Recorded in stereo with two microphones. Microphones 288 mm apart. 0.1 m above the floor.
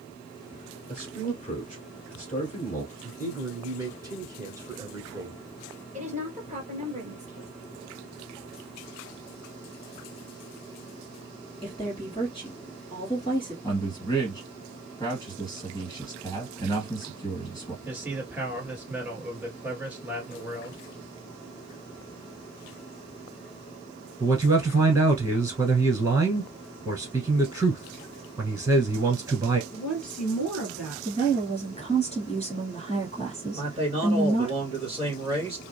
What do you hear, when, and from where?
0.9 s a man speaking: 25° left (ahead or behind), 1.4 m
3.0 s a man speaking: 10° right (ahead or behind), 1.2 m
5.9 s a woman speaking: 25° right (ahead or behind), 1.7 m
11.6 s a woman speaking: 20° left (ahead or behind), 1.9 m
13.6 s a man speaking: 15° left (ahead or behind), 2 m
17.9 s a man speaking: 5° right (ahead or behind), 1.9 m
24.2 s a man speaking: 10° right (ahead or behind), 1.4 m
29.7 s a woman speaking: 5° left (ahead or behind), 2 m
31.1 s a woman speaking: 20° left (ahead or behind), 1.3 m
33.5 s a man speaking: 20° right (ahead or behind), 2 m